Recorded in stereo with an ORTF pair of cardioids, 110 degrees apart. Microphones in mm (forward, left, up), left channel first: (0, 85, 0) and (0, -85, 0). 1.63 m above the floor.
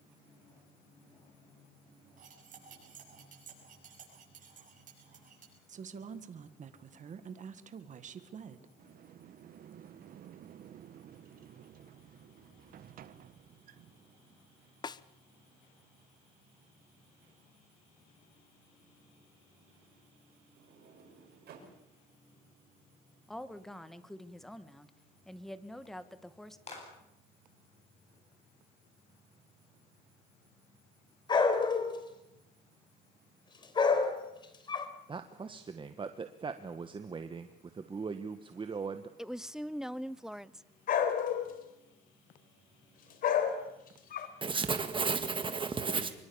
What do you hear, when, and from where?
2.2 s cutlery clinking: 50° right, 8.5 m
5.7 s a woman speaking: 45° right, 1.9 m
8.8 s a sliding door: 60° right, 1.2 m
14.8 s a snare drum: 25° left, 0.9 m
20.6 s a sliding door: 70° right, 6 m
23.3 s a woman speaking: straight ahead, 1.8 m
26.7 s a clap: 40° left, 9.5 m
31.3 s a dog barking: 30° left, 3.5 m
35.1 s a man speaking: 30° right, 1.3 m
39.2 s a woman speaking: 5° right, 0.8 m
40.9 s a dog barking: 60° left, 3.5 m
44.4 s writing: 30° right, 2.0 m